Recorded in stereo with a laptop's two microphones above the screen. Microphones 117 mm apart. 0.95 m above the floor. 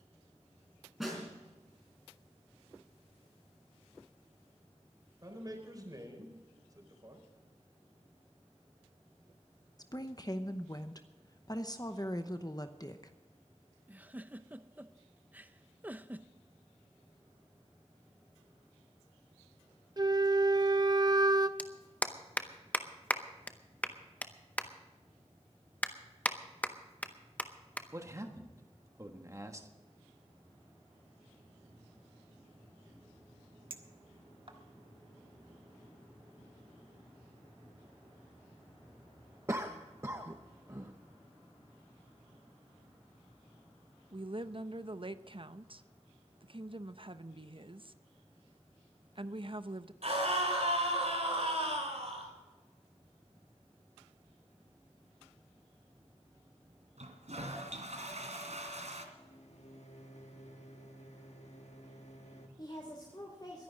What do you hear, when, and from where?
1.0 s a snare drum: centre (ahead or behind), 4.5 m
5.2 s a man speaking: 30° right (ahead or behind), 4.5 m
9.8 s a woman speaking: 35° left (ahead or behind), 0.8 m
13.9 s a giggle: 15° right (ahead or behind), 0.7 m
20.0 s a flute: 35° right (ahead or behind), 0.5 m
21.6 s a clap: 15° left (ahead or behind), 0.7 m
27.9 s a man speaking: 25° right (ahead or behind), 1.3 m
33.7 s a clink: 50° right (ahead or behind), 1.3 m
39.5 s a cough: 25° right (ahead or behind), 0.7 m
44.1 s a woman speaking: 45° right (ahead or behind), 0.6 m
50.0 s a scream: 65° right (ahead or behind), 4.5 m
57.0 s a toilet flushing: 75° right (ahead or behind), 2 m
59.1 s a microwave: 65° left (ahead or behind), 1.4 m
62.6 s a woman speaking: 35° left (ahead or behind), 3 m